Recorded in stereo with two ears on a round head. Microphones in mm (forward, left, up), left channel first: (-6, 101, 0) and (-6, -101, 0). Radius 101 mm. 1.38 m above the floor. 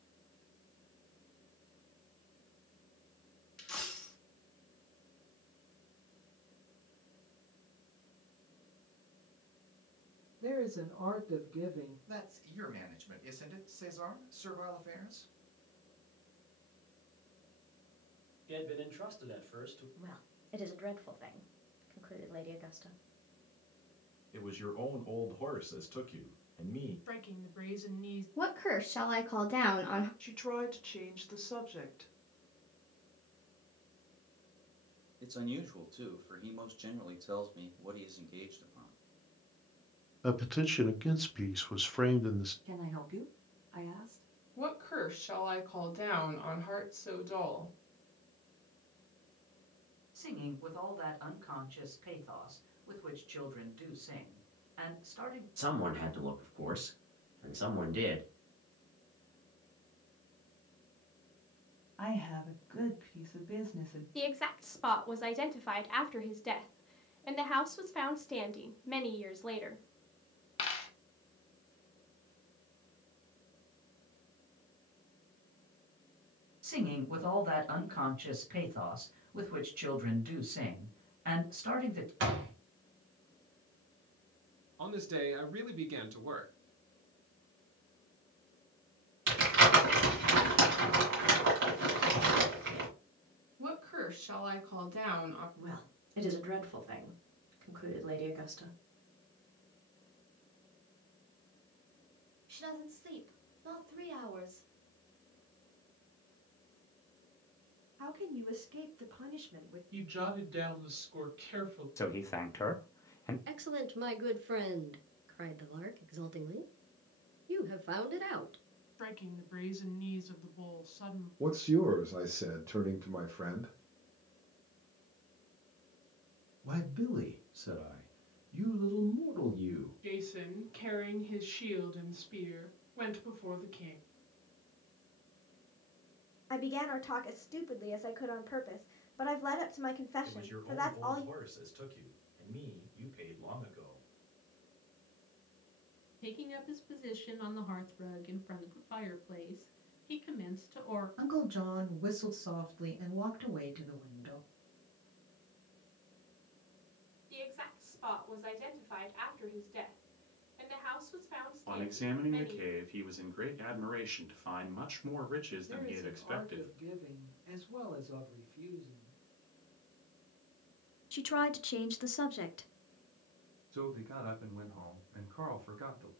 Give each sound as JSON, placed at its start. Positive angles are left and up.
{"t": 3.6, "sound": "a dropped coin", "side_deg": 5, "distance_m": 0.8}
{"t": 10.4, "sound": "a man speaking", "side_deg": -70, "distance_m": 1.2}
{"t": 12.1, "sound": "a man speaking", "side_deg": -65, "distance_m": 1.4}
{"t": 18.5, "sound": "a man speaking", "side_deg": -45, "distance_m": 2.0}
{"t": 20.0, "sound": "a woman speaking", "side_deg": -5, "distance_m": 1.0}
{"t": 24.3, "sound": "a man speaking", "side_deg": 10, "distance_m": 1.6}
{"t": 27.1, "sound": "a woman speaking", "side_deg": 70, "distance_m": 0.7}
{"t": 28.4, "sound": "a woman speaking", "side_deg": 10, "distance_m": 0.6}
{"t": 30.2, "sound": "a woman speaking", "side_deg": 5, "distance_m": 1.2}
{"t": 35.2, "sound": "a man speaking", "side_deg": -20, "distance_m": 0.9}
{"t": 40.2, "sound": "a man speaking", "side_deg": 0, "distance_m": 0.5}
{"t": 42.6, "sound": "a woman speaking", "side_deg": -65, "distance_m": 1.1}
{"t": 44.6, "sound": "a woman speaking", "side_deg": 10, "distance_m": 1.3}
{"t": 50.1, "sound": "a man speaking", "side_deg": -80, "distance_m": 1.9}
{"t": 55.6, "sound": "a man speaking", "side_deg": -80, "distance_m": 2.0}
{"t": 62.0, "sound": "a woman speaking", "side_deg": 5, "distance_m": 1.3}
{"t": 64.2, "sound": "a woman speaking", "side_deg": 0, "distance_m": 0.9}
{"t": 70.6, "sound": "a dropped coin", "side_deg": 25, "distance_m": 0.8}
{"t": 76.6, "sound": "a man speaking", "side_deg": -45, "distance_m": 2.5}
{"t": 82.2, "sound": "a door slam", "side_deg": -55, "distance_m": 1.0}
{"t": 84.8, "sound": "a man speaking", "side_deg": -65, "distance_m": 1.0}
{"t": 89.3, "sound": "crumpling", "side_deg": -55, "distance_m": 2.0}
{"t": 93.6, "sound": "a woman speaking", "side_deg": -70, "distance_m": 1.9}
{"t": 95.6, "sound": "a woman speaking", "side_deg": -85, "distance_m": 1.8}
{"t": 102.5, "sound": "a woman speaking", "side_deg": -45, "distance_m": 1.5}
{"t": 108.0, "sound": "a woman speaking", "side_deg": -65, "distance_m": 1.4}
{"t": 109.9, "sound": "a woman speaking", "side_deg": -55, "distance_m": 2.0}
{"t": 112.0, "sound": "a man speaking", "side_deg": 15, "distance_m": 0.7}
{"t": 113.5, "sound": "a woman speaking", "side_deg": -55, "distance_m": 0.7}
{"t": 119.0, "sound": "a woman speaking", "side_deg": 65, "distance_m": 0.8}
{"t": 121.4, "sound": "a man speaking", "side_deg": -15, "distance_m": 0.5}
{"t": 126.6, "sound": "a man speaking", "side_deg": -85, "distance_m": 1.5}
{"t": 130.0, "sound": "a woman speaking", "side_deg": -45, "distance_m": 2.0}
{"t": 136.5, "sound": "a woman speaking", "side_deg": 15, "distance_m": 0.7}
{"t": 140.2, "sound": "a man speaking", "side_deg": -70, "distance_m": 2.5}
{"t": 146.2, "sound": "a woman speaking", "side_deg": 40, "distance_m": 1.0}
{"t": 151.2, "sound": "a woman speaking", "side_deg": -70, "distance_m": 1.0}
{"t": 157.3, "sound": "a woman speaking", "side_deg": -75, "distance_m": 2.5}
{"t": 161.7, "sound": "a man speaking", "side_deg": -70, "distance_m": 1.6}
{"t": 165.7, "sound": "a man speaking", "side_deg": -70, "distance_m": 1.8}
{"t": 171.1, "sound": "a woman speaking", "side_deg": 55, "distance_m": 0.5}
{"t": 173.7, "sound": "a man speaking", "side_deg": -80, "distance_m": 0.8}